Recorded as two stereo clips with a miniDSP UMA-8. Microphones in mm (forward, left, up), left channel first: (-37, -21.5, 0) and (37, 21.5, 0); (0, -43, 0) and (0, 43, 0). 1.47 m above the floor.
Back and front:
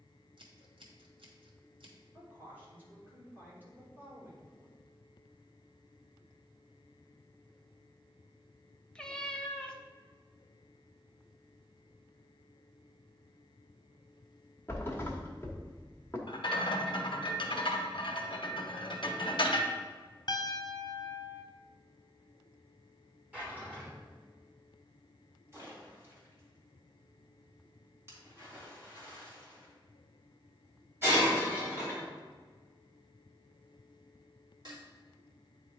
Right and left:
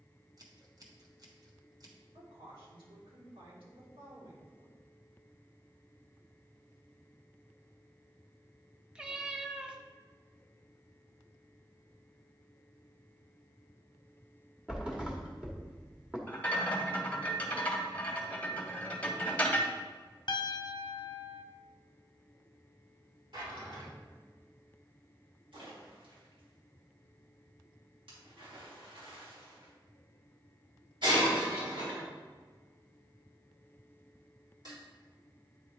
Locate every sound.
0.4 s scissors: 50° left, 1.1 m
2.1 s a woman speaking: 100° left, 2.5 m
8.9 s a cat meowing: 145° left, 0.6 m
14.7 s a thud: 165° left, 1.1 m
16.3 s a rattle: 165° right, 0.9 m
20.3 s a piano: 120° right, 0.7 m
23.3 s a drawer: 100° left, 3 m
25.5 s a splash: 90° left, 2 m
31.0 s breaking glass: 90° left, 3 m
34.6 s dishes clattering: 60° left, 1.8 m